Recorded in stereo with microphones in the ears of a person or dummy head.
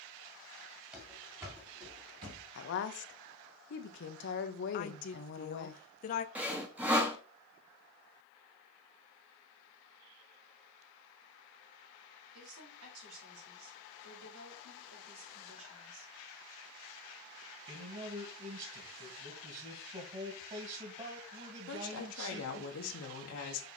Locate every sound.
0.9 s running footsteps: 5° right (ahead or behind), 2.0 m; by 2.5 s 30° right (ahead or behind), 2.0 m
2.5 s a woman speaking: 65° left (ahead or behind), 0.9 m
4.7 s a woman speaking: 45° left (ahead or behind), 0.5 m
6.3 s sawing: 10° right (ahead or behind), 0.9 m
12.3 s a woman speaking: 80° right, 4 m
17.7 s a man speaking: 35° right (ahead or behind), 2 m
21.7 s a woman speaking: 80° left, 1.3 m